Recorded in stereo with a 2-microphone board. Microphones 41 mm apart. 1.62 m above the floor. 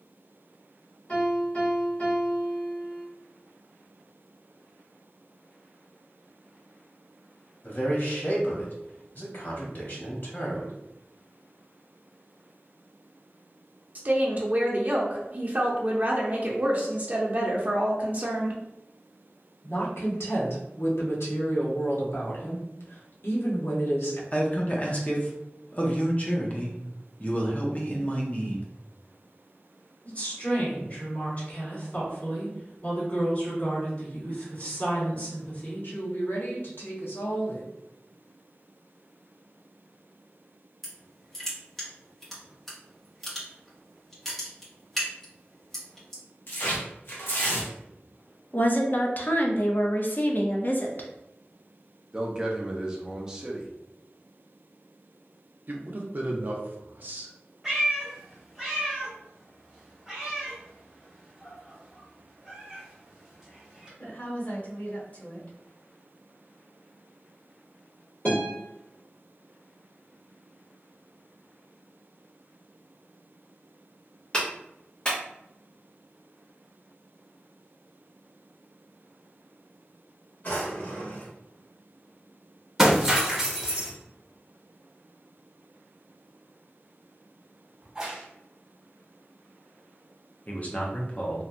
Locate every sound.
1.1 s a piano: 30° left (ahead or behind), 1.3 m
7.6 s a man speaking: 55° left (ahead or behind), 0.8 m
13.9 s a woman speaking: 40° right (ahead or behind), 0.6 m
19.6 s a woman speaking: 85° left, 0.9 m
24.3 s a man speaking: 35° left (ahead or behind), 0.6 m
30.1 s a woman speaking: 40° left (ahead or behind), 1.7 m
35.8 s a woman speaking: 60° left (ahead or behind), 0.7 m
40.8 s crushing: 5° left (ahead or behind), 1.0 m
46.5 s tearing paper: 55° left (ahead or behind), 0.8 m
48.5 s a woman speaking: 50° left (ahead or behind), 0.5 m
52.1 s a man speaking: 15° right (ahead or behind), 0.6 m
55.7 s a man speaking: 50° right (ahead or behind), 0.6 m
57.6 s a cat meowing: 10° right (ahead or behind), 1.5 m
64.0 s a woman speaking: 45° left (ahead or behind), 1.4 m
68.2 s a guitar: 45° left (ahead or behind), 1.8 m
74.3 s a clap: 20° left (ahead or behind), 0.9 m
80.4 s a drawer: 45° left (ahead or behind), 1.4 m
82.8 s breaking glass: 15° right (ahead or behind), 0.8 m
87.8 s a crack: 20° right (ahead or behind), 0.8 m
90.5 s a man speaking: 35° left (ahead or behind), 0.7 m